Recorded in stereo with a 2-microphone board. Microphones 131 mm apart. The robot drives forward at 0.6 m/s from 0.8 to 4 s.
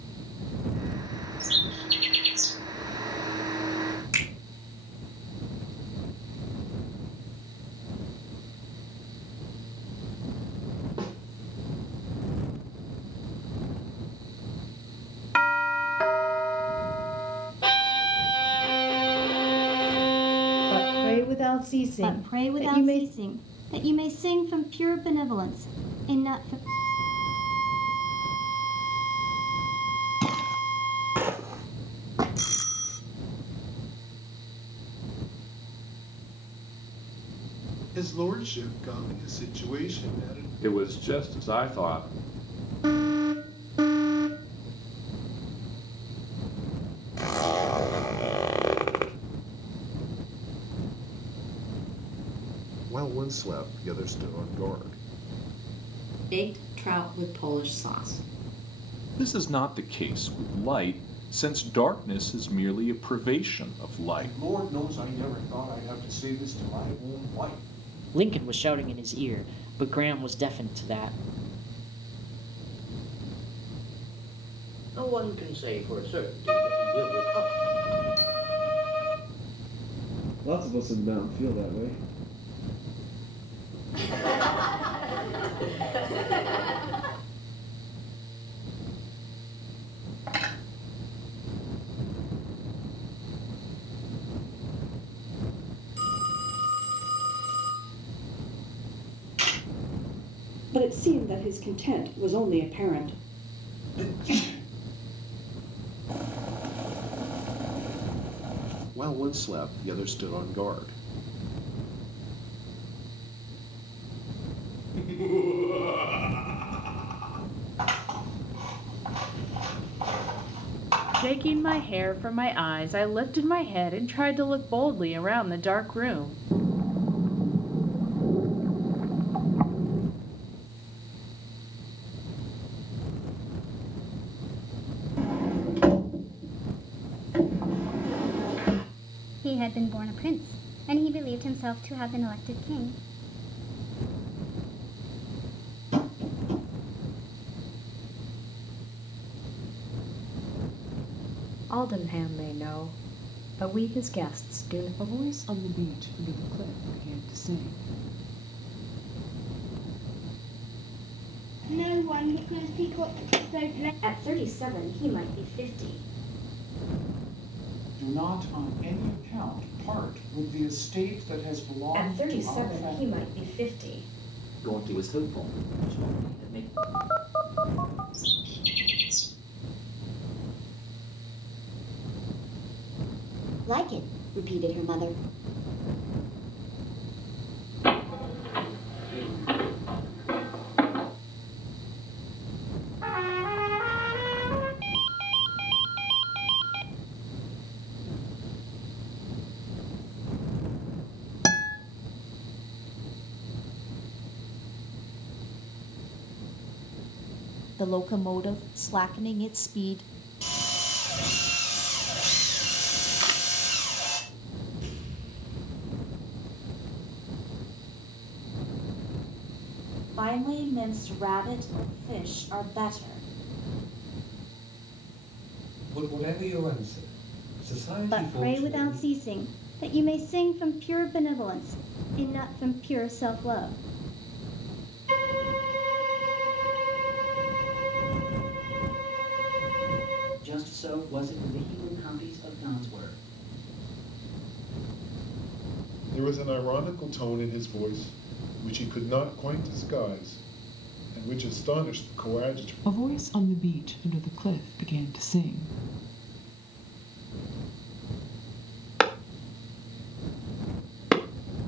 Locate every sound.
1.4 s a bird: 50° right (ahead or behind), 1.5 m; by 2.5 s 55° right (ahead or behind), 1.3 m
4.1 s a finger snap: 20° right (ahead or behind), 4.5 m
11.0 s a snare drum: 35° right (ahead or behind), 4 m
15.3 s a doorbell: 10° left (ahead or behind), 1.0 m
17.6 s a violin: 35° left (ahead or behind), 0.8 m
20.7 s a woman speaking: 70° left (ahead or behind), 1.4 m
22.0 s a woman speaking: 50° right (ahead or behind), 0.9 m
26.7 s a violin: 15° left (ahead or behind), 2 m
30.2 s footsteps: 5° left (ahead or behind), 1.1 m; by 32.3 s 25° right (ahead or behind), 1.4 m
32.4 s a doorbell: 25° left (ahead or behind), 0.8 m
38.0 s a man speaking: 5° right (ahead or behind), 3.5 m
40.6 s a man speaking: 30° left (ahead or behind), 1.1 m
42.8 s an alarm: 30° right (ahead or behind), 1.4 m
47.2 s a zipper: 25° left (ahead or behind), 0.8 m
52.9 s a man speaking: 25° right (ahead or behind), 0.9 m
56.3 s a woman speaking: 85° right, 2.5 m
59.2 s a man speaking: 40° left (ahead or behind), 1.0 m
64.2 s a man speaking: 35° right (ahead or behind), 4 m
68.1 s a man speaking: 55° right (ahead or behind), 0.8 m
74.9 s a man speaking: 40° right (ahead or behind), 3.5 m
76.5 s a violin: centre (ahead or behind), 2.5 m
78.2 s a bell: 60° left (ahead or behind), 3.5 m
80.5 s a man speaking: 70° right (ahead or behind), 1.9 m
83.9 s laughter: 35° left (ahead or behind), 4 m
90.3 s cutlery clinking: 15° right (ahead or behind), 3.5 m
96.0 s a phone ringing: 55° right (ahead or behind), 4 m
99.4 s a camera shutter: 55° right (ahead or behind), 6 m
100.7 s a woman speaking: 80° right, 3 m
104.0 s a sneeze: 55° left (ahead or behind), 4 m
106.1 s boiling: 15° right (ahead or behind), 1.5 m
109.0 s a man speaking: 45° right (ahead or behind), 1.3 m
115.0 s laughter: 70° left (ahead or behind), 1.7 m
117.8 s scissors: 45° right (ahead or behind), 7 m
121.2 s a woman speaking: 15° right (ahead or behind), 0.8 m
126.5 s breathing: 15° right (ahead or behind), 0.8 m
135.2 s a sliding door: 10° right (ahead or behind), 2 m
139.4 s a woman speaking: 10° right (ahead or behind), 0.6 m
145.9 s tapping: 55° right (ahead or behind), 5.5 m
151.7 s a woman speaking: 15° left (ahead or behind), 1.4 m
155.0 s a woman speaking: 30° right (ahead or behind), 1.3 m
161.6 s a child speaking: 60° right (ahead or behind), 0.6 m
164.0 s a woman speaking: 50° right (ahead or behind), 4 m
168.0 s a woman speaking: 60° right (ahead or behind), 6.5 m
171.9 s a woman speaking: 60° right (ahead or behind), 7 m
174.6 s a man speaking: 65° left (ahead or behind), 3 m
176.8 s a phone buzzing: 20° left (ahead or behind), 0.8 m
178.1 s a bird: 75° left (ahead or behind), 2.0 m
183.7 s a woman speaking: 50° right (ahead or behind), 1.6 m
187.8 s a door slam: 20° left (ahead or behind), 2 m
193.0 s a trumpet: 25° right (ahead or behind), 2.5 m
194.8 s a ringtone: 55° right (ahead or behind), 0.7 m
201.4 s a guitar: 25° left (ahead or behind), 0.8 m
207.8 s a woman speaking: 45° left (ahead or behind), 0.8 m
210.4 s a drill: 50° left (ahead or behind), 2.5 m
213.2 s a camera shutter: 35° right (ahead or behind), 0.9 m
214.8 s an explosion: 80° right, 4.5 m
220.2 s a woman speaking: 40° right (ahead or behind), 3.5 m
225.9 s a man speaking: 50° right (ahead or behind), 7.5 m
228.1 s a woman speaking: 55° left (ahead or behind), 1.4 m
235.1 s a violin: 75° right (ahead or behind), 3 m
240.4 s a man speaking: 50° right (ahead or behind), 7 m
246.1 s a man speaking: 70° left (ahead or behind), 2 m
252.8 s a woman speaking: 50° left (ahead or behind), 1.3 m
259.0 s a clap: 5° left (ahead or behind), 1.3 m